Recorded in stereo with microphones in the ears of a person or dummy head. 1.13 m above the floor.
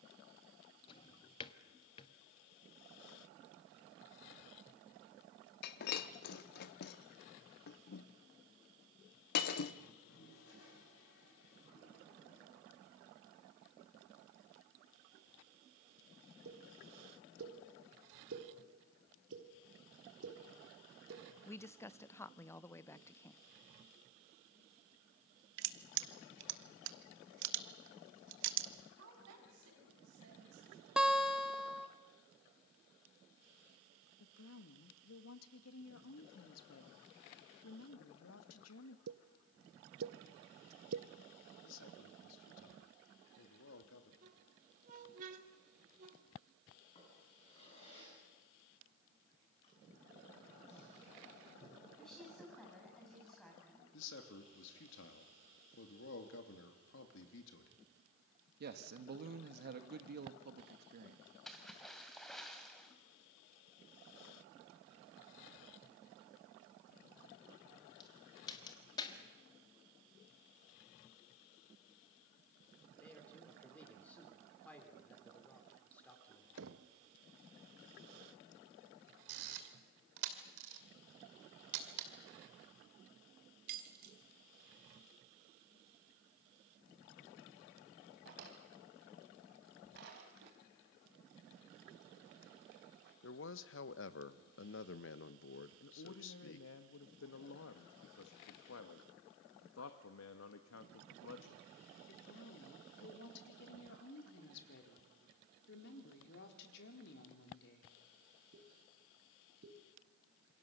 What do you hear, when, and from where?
0.9 s a drawer: 30° left (ahead or behind), 1.0 m
5.6 s breaking glass: 50° left (ahead or behind), 1.1 m
9.9 s a toilet flushing: 75° left (ahead or behind), 9 m
16.4 s a pop: 80° right, 3.5 m
21.4 s a woman speaking: 15° left (ahead or behind), 0.5 m
25.6 s crushing: 65° right (ahead or behind), 1.1 m
29.0 s a woman speaking: 85° right, 8 m
31.0 s a guitar: 5° right (ahead or behind), 1.3 m
34.2 s a woman speaking: 80° left, 1.7 m
39.1 s a pop: 70° right (ahead or behind), 0.7 m
41.6 s a man speaking: 75° left (ahead or behind), 1.7 m
44.2 s a squeak: 45° right (ahead or behind), 1.6 m
47.0 s a drawer: 35° left (ahead or behind), 7 m
52.0 s a woman speaking: centre (ahead or behind), 7 m
53.9 s a man speaking: 65° left (ahead or behind), 2.5 m
58.6 s a man speaking: 60° right (ahead or behind), 1.1 m
61.5 s a splash: 5° right (ahead or behind), 2.5 m
68.0 s a crack: 25° left (ahead or behind), 1.7 m
72.9 s a man speaking: 10° left (ahead or behind), 3.5 m
76.6 s knocking: 65° right (ahead or behind), 1.1 m
79.3 s a camera shutter: 80° right, 2.5 m
83.7 s keys jangling: 50° right (ahead or behind), 1.5 m
88.2 s a drawer: 65° right (ahead or behind), 3 m
93.2 s a man speaking: 65° left (ahead or behind), 1.1 m
95.8 s a man speaking: 80° left, 1.3 m
102.1 s a woman speaking: 65° left (ahead or behind), 3.5 m
108.5 s a pop: 65° right (ahead or behind), 4 m